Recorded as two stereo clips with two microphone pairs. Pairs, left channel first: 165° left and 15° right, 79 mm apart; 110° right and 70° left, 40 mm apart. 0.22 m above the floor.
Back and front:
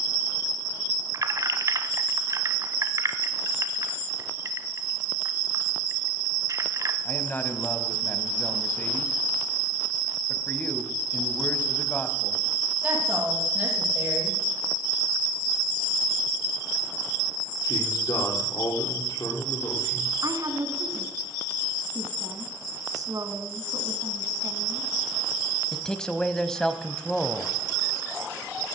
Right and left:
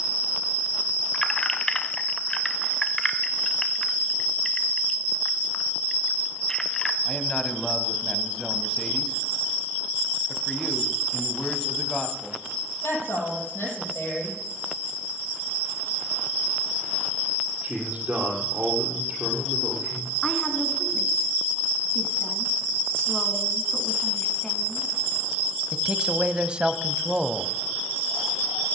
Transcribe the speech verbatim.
I am not in love with Mademoiselle Mercedes, but for you, in the words of the gospel, that's all that's necessary. She has done all the maternal devotion. I have an appointment, he said, slowly but with understanding. It takes away their self-control.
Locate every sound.
1.1 s keys jangling: 35° right, 1.0 m
7.0 s a man speaking: 165° right, 1.6 m
12.8 s a woman speaking: 85° right, 8 m
17.6 s a man speaking: 125° left, 6 m
20.2 s a woman speaking: 40° right, 2 m
25.7 s a man speaking: 100° left, 1.0 m